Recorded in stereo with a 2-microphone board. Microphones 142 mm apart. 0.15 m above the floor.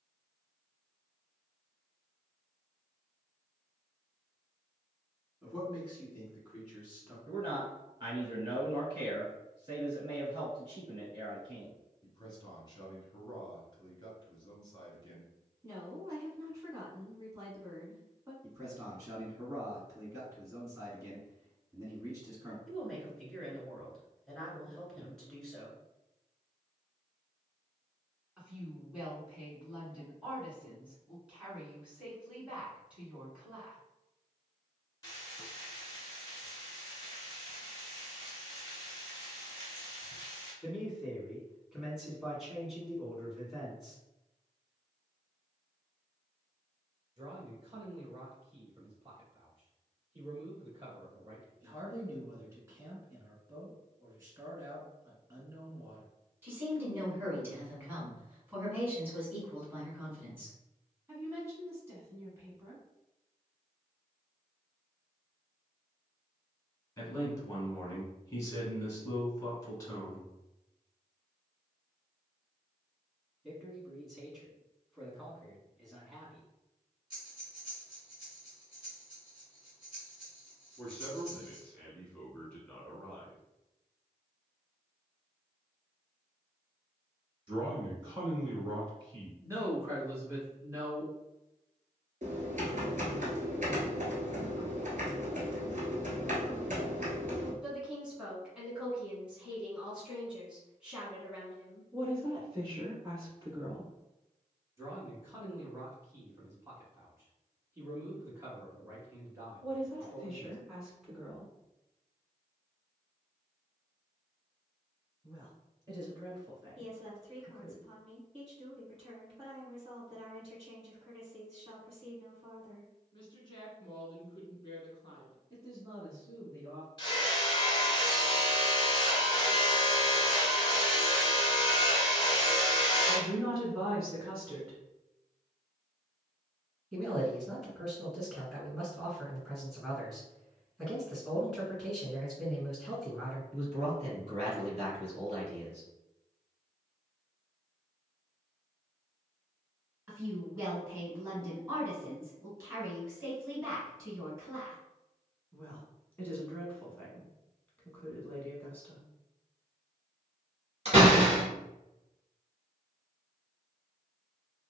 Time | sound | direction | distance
5.4 | a man speaking | 10° right (ahead or behind) | 1.4 m
7.3 | a man speaking | 35° right (ahead or behind) | 1.7 m
12.0 | a man speaking | 30° left (ahead or behind) | 1.2 m
15.6 | a woman speaking | 25° right (ahead or behind) | 1.1 m
18.4 | a man speaking | 25° right (ahead or behind) | 1.9 m
22.7 | a woman speaking | 5° left (ahead or behind) | 1.5 m
28.4 | a woman speaking | 10° right (ahead or behind) | 1.6 m
35.0 | frying | 25° left (ahead or behind) | 1.4 m
40.6 | a man speaking | 5° right (ahead or behind) | 1.8 m
47.2 | a man speaking | 35° right (ahead or behind) | 1.3 m
51.6 | a man speaking | 20° right (ahead or behind) | 1.4 m
56.4 | a woman speaking | 15° right (ahead or behind) | 1.5 m
61.1 | a woman speaking | 20° right (ahead or behind) | 1.1 m
67.0 | a man speaking | 20° left (ahead or behind) | 1.3 m
73.4 | a man speaking | centre (ahead or behind) | 1.2 m
77.1 | breathing | 5° right (ahead or behind) | 1.8 m
80.8 | a man speaking | 10° left (ahead or behind) | 1.1 m
87.5 | a man speaking | 35° right (ahead or behind) | 1.6 m
89.4 | a man speaking | 20° right (ahead or behind) | 1.2 m
92.2 | typing on a keyboard | 65° right (ahead or behind) | 1.0 m
97.6 | a woman speaking | 5° right (ahead or behind) | 1.4 m
101.9 | a woman speaking | 25° right (ahead or behind) | 1.2 m
104.8 | a man speaking | 20° right (ahead or behind) | 1.3 m
109.6 | a woman speaking | 5° right (ahead or behind) | 1.8 m
115.2 | a woman speaking | 30° right (ahead or behind) | 1.5 m
116.8 | a woman speaking | 35° right (ahead or behind) | 1.9 m
123.1 | a woman speaking | 35° left (ahead or behind) | 1.3 m
125.5 | a man speaking | 30° right (ahead or behind) | 1.3 m
127.0 | hammering | 35° left (ahead or behind) | 0.7 m
133.1 | a woman speaking | 15° right (ahead or behind) | 1.5 m
136.9 | a man speaking | centre (ahead or behind) | 2.0 m
143.5 | a man speaking | 45° right (ahead or behind) | 1.8 m
150.1 | a woman speaking | 20° right (ahead or behind) | 1.7 m
155.5 | a woman speaking | 10° left (ahead or behind) | 1.0 m
160.8 | a door slam | 50° right (ahead or behind) | 1.7 m